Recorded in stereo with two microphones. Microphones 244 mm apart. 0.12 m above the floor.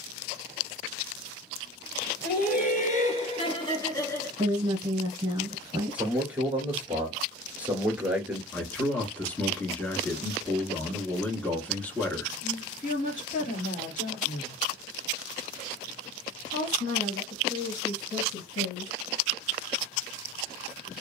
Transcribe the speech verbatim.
There is nothing left now but flight. Some were killed on the spot. Some were dragged in. I threw off the smoking jacket and pulled on a woolen golfing sweater. You feel much better now, don't you? Paul smiled at the curiously tilted face.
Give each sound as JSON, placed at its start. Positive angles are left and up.
{"t": 2.2, "sound": "laughter", "side_deg": 40, "distance_m": 2.0}
{"t": 4.4, "sound": "a woman speaking", "side_deg": -15, "distance_m": 1.4}
{"t": 5.9, "sound": "a man speaking", "side_deg": -5, "distance_m": 1.5}
{"t": 8.5, "sound": "a man speaking", "side_deg": 5, "distance_m": 1.1}
{"t": 12.4, "sound": "a woman speaking", "side_deg": 35, "distance_m": 2.0}
{"t": 16.4, "sound": "a woman speaking", "side_deg": 45, "distance_m": 2.0}